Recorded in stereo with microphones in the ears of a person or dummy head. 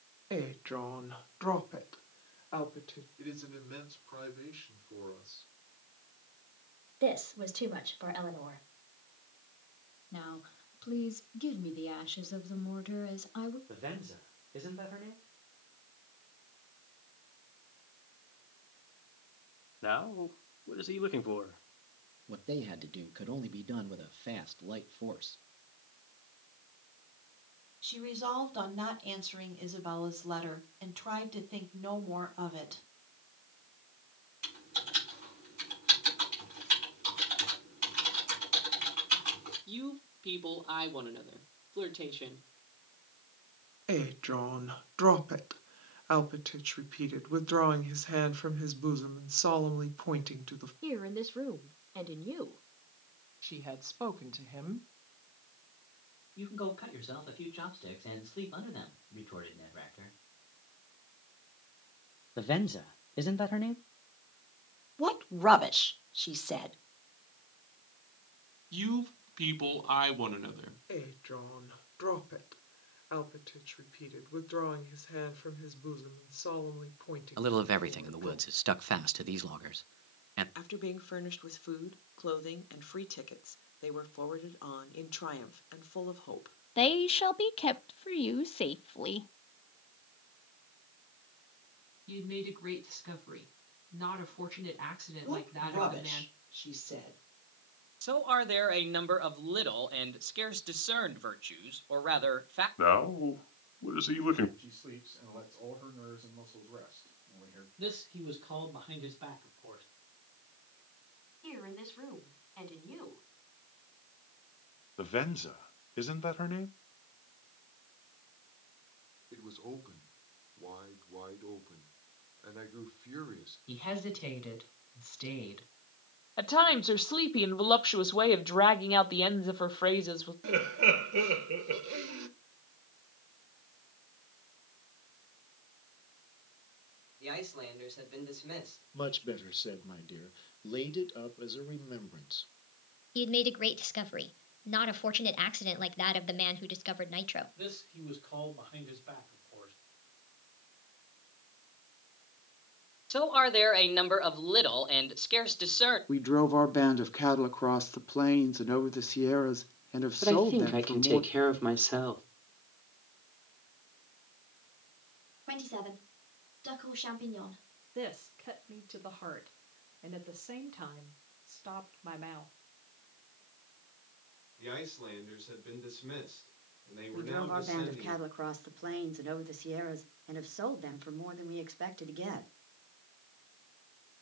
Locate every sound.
0.3 s a woman speaking: 25° right (ahead or behind), 1.1 m; by 3.1 s 30° left (ahead or behind), 2.5 m
3.2 s a man speaking: 50° right (ahead or behind), 7.5 m
7.0 s a woman speaking: 55° right (ahead or behind), 2.5 m
10.1 s a woman speaking: 65° left (ahead or behind), 1.4 m
13.7 s a man speaking: 40° right (ahead or behind), 1.8 m
19.8 s a man speaking: 80° left, 0.7 m
22.3 s a man speaking: 55° right (ahead or behind), 0.8 m
27.8 s a woman speaking: 35° right (ahead or behind), 3 m
34.4 s typing on a keyboard: 50° right (ahead or behind), 7 m
39.7 s a man speaking: 20° right (ahead or behind), 1.1 m
43.9 s a woman speaking: 80° right, 1.3 m
50.8 s a woman speaking: 15° right (ahead or behind), 0.7 m
53.4 s a woman speaking: 15° right (ahead or behind), 0.8 m
56.4 s a man speaking: 25° left (ahead or behind), 2.5 m
62.4 s a man speaking: 25° left (ahead or behind), 0.5 m
65.0 s a woman speaking: centre (ahead or behind), 1.1 m
68.7 s a man speaking: 75° right (ahead or behind), 1.6 m
70.9 s a woman speaking: 60° left (ahead or behind), 1.2 m
77.4 s a man speaking: 80° right, 0.6 m
80.5 s a woman speaking: 70° left (ahead or behind), 1.0 m
86.8 s a woman speaking: 30° left (ahead or behind), 0.5 m
92.1 s a woman speaking: 60° right (ahead or behind), 7 m
95.2 s a woman speaking: 45° right (ahead or behind), 4 m
98.0 s a man speaking: 60° right (ahead or behind), 1.0 m
102.8 s a man speaking: 80° left, 1.1 m
104.6 s a man speaking: 20° right (ahead or behind), 2.5 m
107.8 s a man speaking: 30° right (ahead or behind), 4.5 m
111.4 s a woman speaking: 5° left (ahead or behind), 4.5 m
115.0 s a man speaking: 35° left (ahead or behind), 0.6 m
119.3 s a man speaking: 25° right (ahead or behind), 1.8 m
123.7 s a woman speaking: 45° left (ahead or behind), 3 m
126.4 s a woman speaking: 25° left (ahead or behind), 0.8 m
130.4 s laughter: 70° right (ahead or behind), 1.3 m
137.2 s a man speaking: 50° right (ahead or behind), 4.5 m
138.9 s a man speaking: 25° left (ahead or behind), 0.8 m
143.2 s a woman speaking: 45° left (ahead or behind), 0.9 m
147.6 s a man speaking: 50° right (ahead or behind), 4.5 m
153.1 s a man speaking: 5° left (ahead or behind), 1.1 m
156.1 s a woman speaking: 15° left (ahead or behind), 0.7 m
160.2 s a woman speaking: 5° right (ahead or behind), 1.1 m
165.5 s a woman speaking: 45° right (ahead or behind), 6.5 m
167.9 s a woman speaking: 45° right (ahead or behind), 1.2 m
174.6 s a man speaking: 55° right (ahead or behind), 5 m
177.1 s a woman speaking: 60° right (ahead or behind), 1.7 m